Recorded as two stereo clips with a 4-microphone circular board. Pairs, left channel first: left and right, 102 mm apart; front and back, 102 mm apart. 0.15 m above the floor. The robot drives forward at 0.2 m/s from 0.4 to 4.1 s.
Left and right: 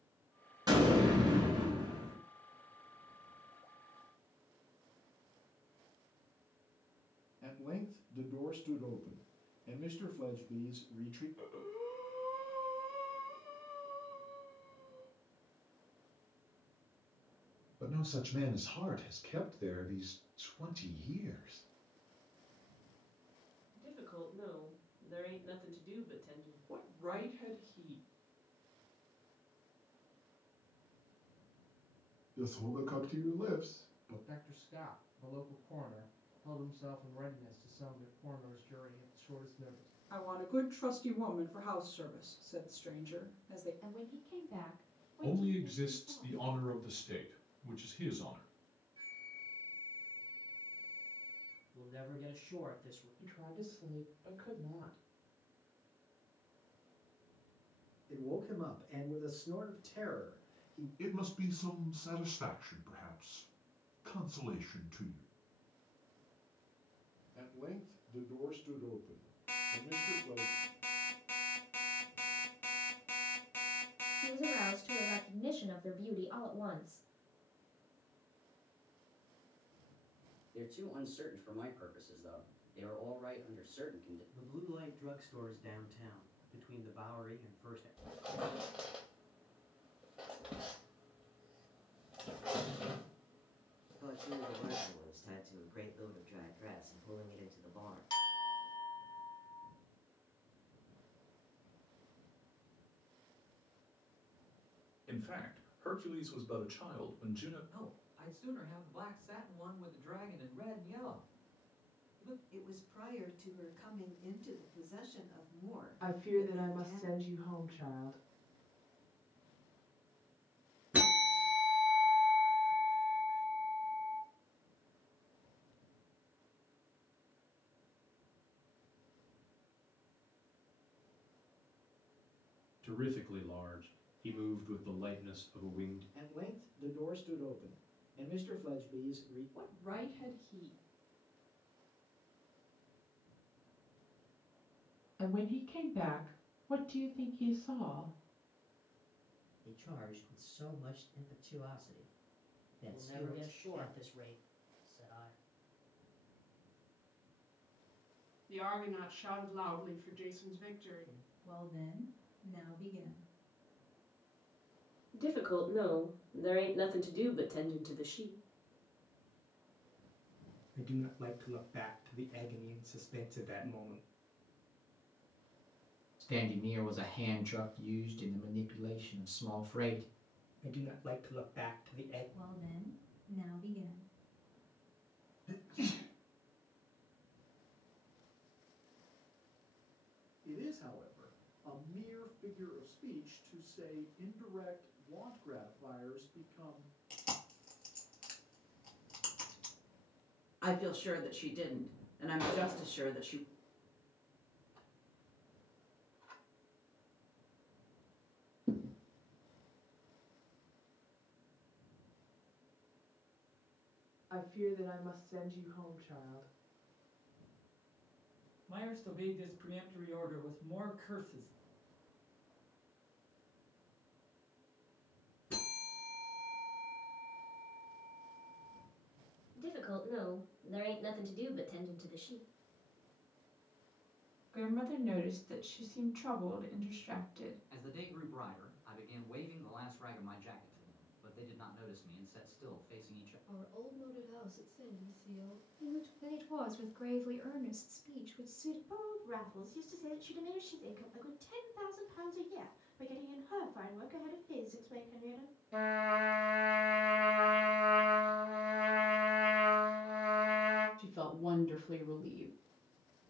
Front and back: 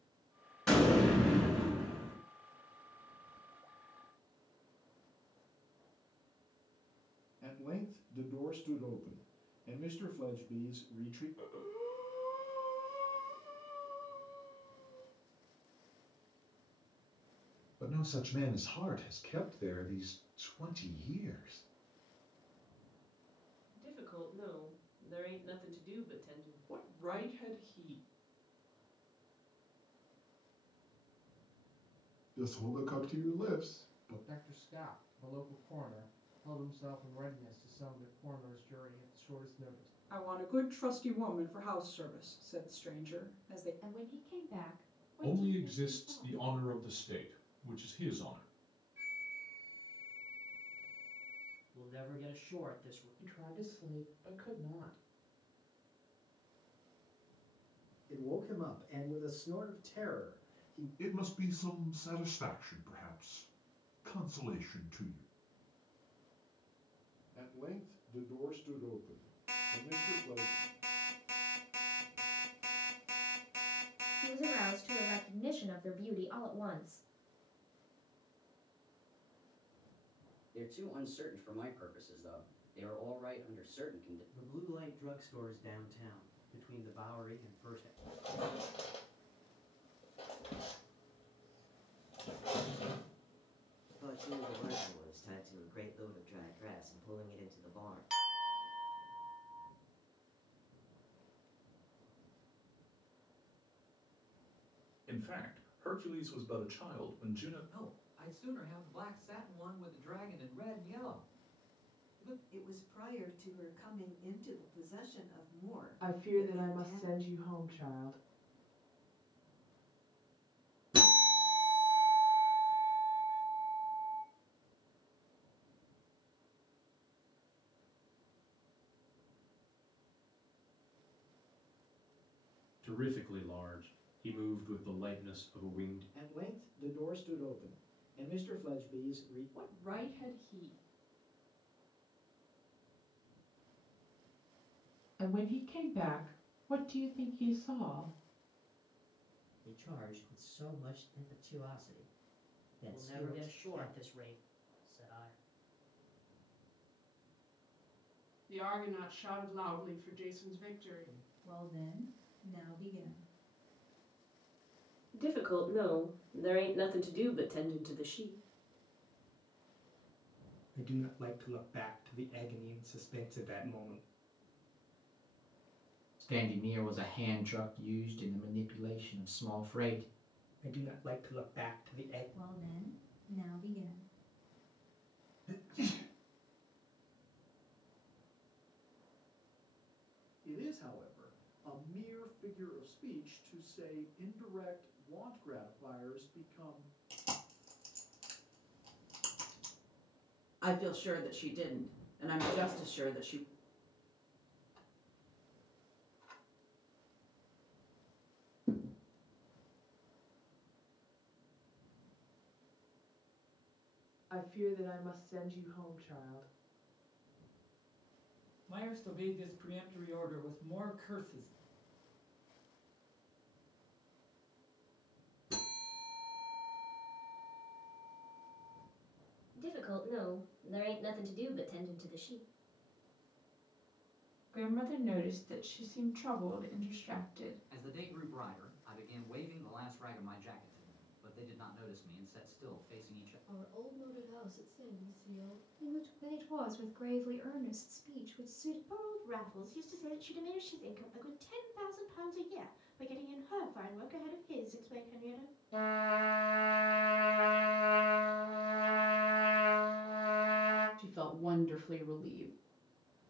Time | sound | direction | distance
0.7 | an explosion | 80° right | 1.1 m
7.4 | a man speaking | 45° left | 1.2 m
11.4 | breathing | 20° right | 1.1 m
17.8 | a man speaking | 80° right | 1.2 m
23.7 | a woman speaking | 130° right | 1.9 m
26.7 | a woman speaking | 80° right | 1.2 m
32.4 | a man speaking | 105° right | 1.0 m
34.3 | a man speaking | 165° left | 1.9 m
40.1 | a woman speaking | 85° left | 1.6 m
43.8 | a woman speaking | 140° left | 1.1 m
45.2 | a man speaking | 170° left | 2.0 m
49.0 | a flute | 115° right | 1.1 m
51.7 | a man speaking | 115° left | 2.0 m
53.2 | a woman speaking | 110° right | 1.5 m
58.1 | a man speaking | 175° right | 1.5 m
61.0 | a man speaking | 20° right | 1.5 m
67.3 | a man speaking | 5° right | 1.2 m
69.5 | an alarm clock | 140° left | 0.6 m
74.2 | a woman speaking | 95° right | 1.8 m
80.5 | a man speaking | 145° right | 1.6 m
84.3 | a man speaking | 20° right | 1.2 m
88.0 | a squeak | 5° right | 0.6 m
94.0 | a man speaking | 45° right | 1.0 m
98.1 | a clink | 100° left | 0.8 m
105.1 | a man speaking | 165° left | 1.9 m
107.7 | a man speaking | 105° right | 1.5 m
112.5 | a woman speaking | 25° right | 1.1 m
116.0 | a woman speaking | 175° left | 1.9 m
120.9 | a bell | 160° right | 0.7 m
132.8 | a man speaking | 100° right | 2.0 m
136.1 | a man speaking | 50° right | 1.0 m
139.5 | a woman speaking | 130° left | 1.3 m
145.2 | a woman speaking | 50° left | 1.4 m
149.6 | a man speaking | 160° left | 2 m
152.9 | a man speaking | 110° right | 1.4 m
158.5 | a woman speaking | 170° right | 1.9 m
161.4 | a woman speaking | 150° right | 1.9 m
165.1 | a woman speaking | 120° left | 1.4 m
170.8 | a man speaking | 85° right | 1.8 m
176.2 | a man speaking | 130° left | 2.0 m
180.6 | a man speaking | 155° left | 2 m
182.3 | a woman speaking | 140° left | 1.1 m
185.5 | a sneeze | 140° left | 1.8 m
190.4 | a man speaking | 115° right | 1.2 m
197.1 | chewing | 170° left | 0.9 m
200.6 | a woman speaking | 155° left | 1.2 m
202.4 | a gunshot | 60° right | 1.2 m
208.7 | a thud | 125° right | 0.7 m
214.3 | a woman speaking | 90° right | 1.2 m
218.7 | a man speaking | 145° right | 1.7 m
225.5 | a bell | 155° left | 1.9 m
229.6 | a woman speaking | 145° left | 1.9 m
234.5 | a woman speaking | 175° right | 1.6 m
237.7 | a man speaking | 140° left | 1.1 m
243.5 | a woman speaking | 160° left | 2.0 m
246.2 | a woman speaking | 170° left | 1.1 m
248.9 | a woman speaking | 90° right | 1.6 m
255.7 | a trumpet | 15° right | 0.6 m
261.0 | a woman speaking | 90° left | 1.8 m